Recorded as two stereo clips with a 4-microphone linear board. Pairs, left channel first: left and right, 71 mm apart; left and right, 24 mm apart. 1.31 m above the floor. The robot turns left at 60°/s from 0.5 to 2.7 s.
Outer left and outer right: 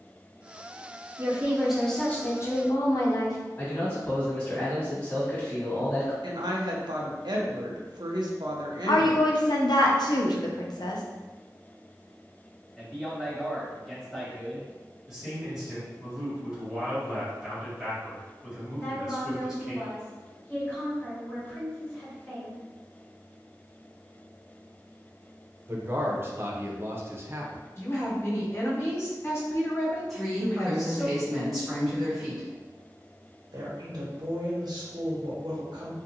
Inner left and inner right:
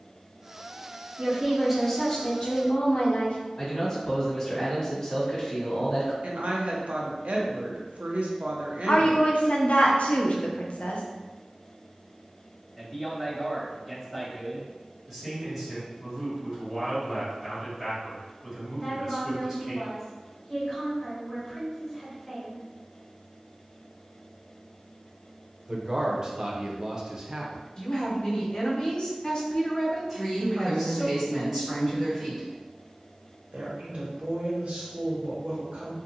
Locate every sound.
1.2 s a woman speaking: 145° right, 0.7 m; by 3.4 s 120° left, 0.7 m
3.6 s a man speaking: 30° left (ahead or behind), 1.6 m
6.2 s a woman speaking: 80° right, 0.6 m
8.9 s a woman speaking: 75° left (ahead or behind), 0.6 m
12.8 s a man speaking: 10° left (ahead or behind), 1.4 m
15.1 s a man speaking: 10° right (ahead or behind), 1.5 m
18.8 s a woman speaking: 40° left (ahead or behind), 1.5 m
25.7 s a man speaking: 35° right (ahead or behind), 0.6 m
27.8 s a woman speaking: 40° left (ahead or behind), 0.9 m
30.1 s a woman speaking: 5° right (ahead or behind), 1.3 m
33.5 s a woman speaking: 70° right (ahead or behind), 1.0 m